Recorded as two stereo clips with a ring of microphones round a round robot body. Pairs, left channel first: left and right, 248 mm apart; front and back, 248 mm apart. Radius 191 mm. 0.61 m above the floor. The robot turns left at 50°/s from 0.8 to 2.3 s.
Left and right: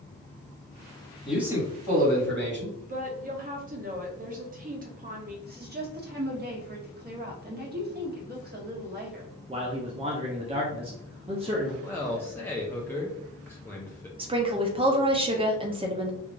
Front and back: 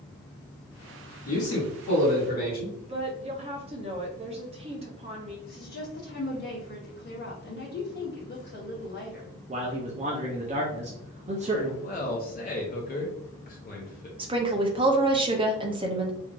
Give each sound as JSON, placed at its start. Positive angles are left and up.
{"t": 1.2, "sound": "a man speaking", "azimuth_deg": 0, "distance_m": 2.0}
{"t": 2.9, "sound": "a woman speaking", "azimuth_deg": -125, "distance_m": 0.7}
{"t": 5.5, "sound": "a woman speaking", "azimuth_deg": -45, "distance_m": 1.6}
{"t": 9.5, "sound": "a man speaking", "azimuth_deg": -140, "distance_m": 0.6}
{"t": 11.8, "sound": "a man speaking", "azimuth_deg": 15, "distance_m": 0.8}
{"t": 14.2, "sound": "a woman speaking", "azimuth_deg": -135, "distance_m": 0.6}